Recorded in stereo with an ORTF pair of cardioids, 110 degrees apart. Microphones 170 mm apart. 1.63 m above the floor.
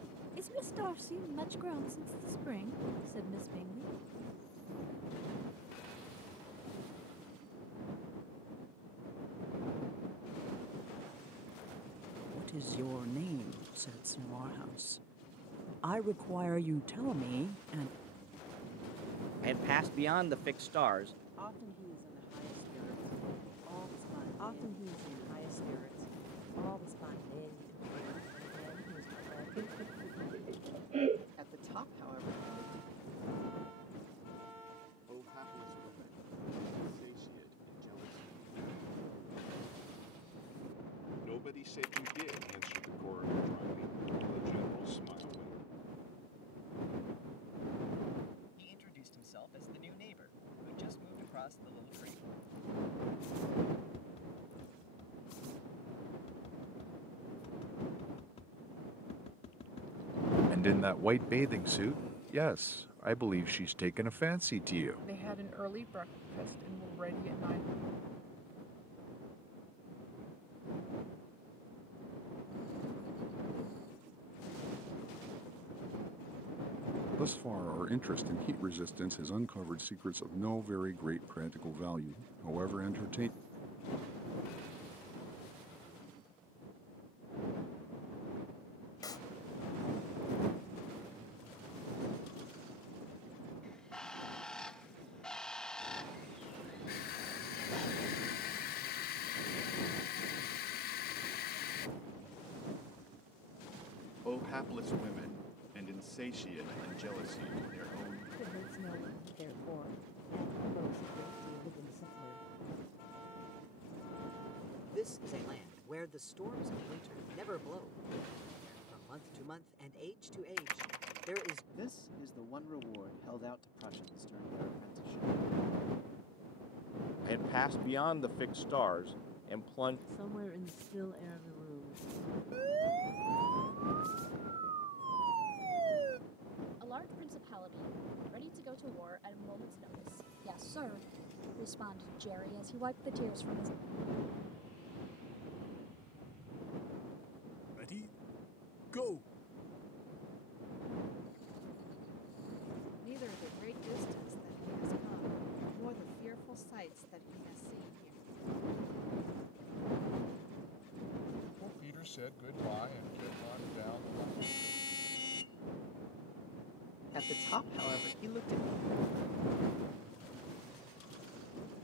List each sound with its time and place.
0.4 s a woman speaking: 10° right
12.3 s a woman speaking: 10° right
19.4 s a man speaking: 65° right
21.4 s a woman speaking: 10° right
24.4 s a woman speaking: 15° left
29.6 s laughter: 40° right
31.4 s a man speaking: 30° right
35.1 s a man speaking: 25° right
41.2 s a man speaking: 45° left
48.6 s a man speaking: 70° left
53.9 s tapping: 40° left
60.5 s a man speaking: 10° right
65.0 s a woman speaking: 10° right
77.2 s a man speaking: 10° right
89.0 s a clap: 20° left
93.6 s a bird: 5° left
96.9 s crushing: 65° left
104.2 s a man speaking: straight ahead
108.4 s a woman speaking: 40° left
114.9 s a man speaking: straight ahead
121.7 s a man speaking: 30° left
127.2 s a man speaking: 25° left
130.1 s a woman speaking: straight ahead
132.5 s a siren: 35° right
136.8 s a woman speaking: 25° right
140.4 s a woman speaking: 25° right
147.8 s a man speaking: 15° left
153.0 s a woman speaking: 70° left
161.6 s a man speaking: 40° left
164.4 s a car horn: 25° left
167.1 s a man speaking: 40° left